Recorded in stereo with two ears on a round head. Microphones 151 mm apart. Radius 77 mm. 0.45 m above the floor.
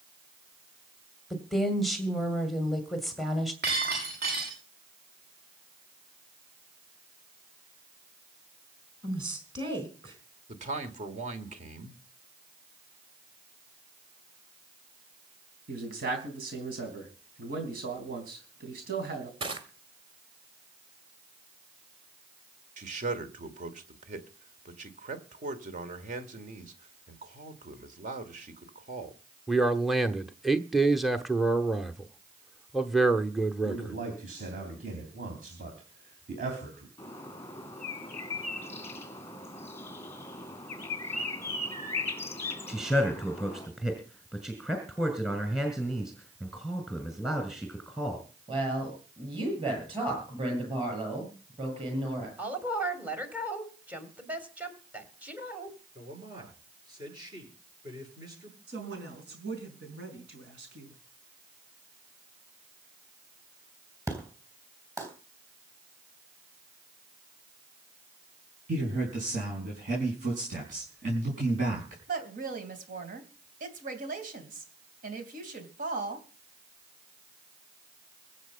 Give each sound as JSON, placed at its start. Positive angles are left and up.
{"t": 1.3, "sound": "a woman speaking", "side_deg": 0, "distance_m": 2.0}
{"t": 3.6, "sound": "breaking glass", "side_deg": -60, "distance_m": 9.5}
{"t": 9.0, "sound": "a woman speaking", "side_deg": -30, "distance_m": 4.0}
{"t": 10.5, "sound": "a man speaking", "side_deg": -45, "distance_m": 1.8}
{"t": 15.7, "sound": "a man speaking", "side_deg": -65, "distance_m": 4.0}
{"t": 19.4, "sound": "crushing", "side_deg": -30, "distance_m": 2.0}
{"t": 22.8, "sound": "a man speaking", "side_deg": -45, "distance_m": 1.8}
{"t": 29.5, "sound": "a man speaking", "side_deg": 0, "distance_m": 0.9}
{"t": 33.6, "sound": "a man speaking", "side_deg": -50, "distance_m": 3.5}
{"t": 37.0, "sound": "a bird", "side_deg": 15, "distance_m": 3.0}
{"t": 42.7, "sound": "a man speaking", "side_deg": -5, "distance_m": 1.9}
{"t": 48.5, "sound": "a woman speaking", "side_deg": -30, "distance_m": 10.0}
{"t": 52.4, "sound": "a woman speaking", "side_deg": -10, "distance_m": 3.0}
{"t": 56.0, "sound": "a man speaking", "side_deg": -30, "distance_m": 8.5}
{"t": 58.7, "sound": "a woman speaking", "side_deg": -75, "distance_m": 5.5}
{"t": 64.1, "sound": "an explosion", "side_deg": -20, "distance_m": 3.5}
{"t": 68.7, "sound": "a man speaking", "side_deg": -50, "distance_m": 5.0}
{"t": 72.1, "sound": "a woman speaking", "side_deg": -55, "distance_m": 3.0}